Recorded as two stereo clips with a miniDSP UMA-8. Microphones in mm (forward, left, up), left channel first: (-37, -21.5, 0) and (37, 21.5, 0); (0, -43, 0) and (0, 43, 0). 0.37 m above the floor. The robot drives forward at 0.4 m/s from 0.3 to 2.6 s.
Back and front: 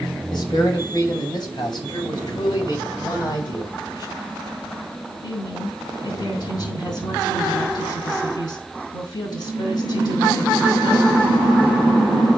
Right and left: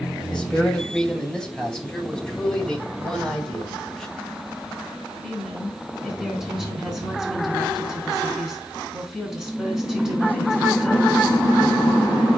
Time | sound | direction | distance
0.3 | a man speaking | 165° right | 2.5 m
5.2 | a woman speaking | 175° right | 3 m